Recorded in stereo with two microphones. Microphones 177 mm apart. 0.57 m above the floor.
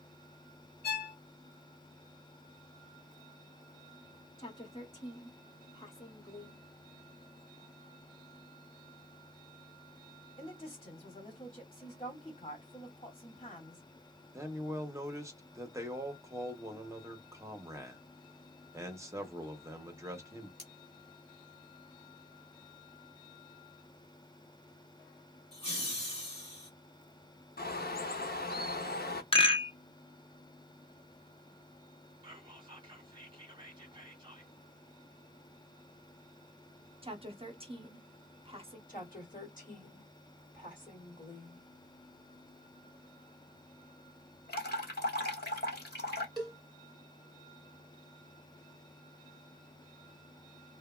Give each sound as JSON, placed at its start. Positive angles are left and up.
{"t": 0.8, "sound": "a violin", "side_deg": 65, "distance_m": 0.7}
{"t": 4.4, "sound": "a woman speaking", "side_deg": 35, "distance_m": 1.2}
{"t": 10.4, "sound": "a woman speaking", "side_deg": 35, "distance_m": 1.6}
{"t": 14.3, "sound": "a man speaking", "side_deg": -15, "distance_m": 0.7}
{"t": 20.6, "sound": "cutlery clinking", "side_deg": 40, "distance_m": 1.1}
{"t": 25.5, "sound": "laughter", "side_deg": 35, "distance_m": 1.7}
{"t": 27.6, "sound": "a bird", "side_deg": 65, "distance_m": 0.6}
{"t": 29.3, "sound": "a rattle", "side_deg": 30, "distance_m": 0.7}
{"t": 32.2, "sound": "whispering", "side_deg": -25, "distance_m": 1.3}
{"t": 37.0, "sound": "a woman speaking", "side_deg": -30, "distance_m": 0.9}
{"t": 38.9, "sound": "a woman speaking", "side_deg": 50, "distance_m": 1.5}
{"t": 44.5, "sound": "dripping", "side_deg": 65, "distance_m": 1.2}
{"t": 46.4, "sound": "a cowbell", "side_deg": -25, "distance_m": 1.0}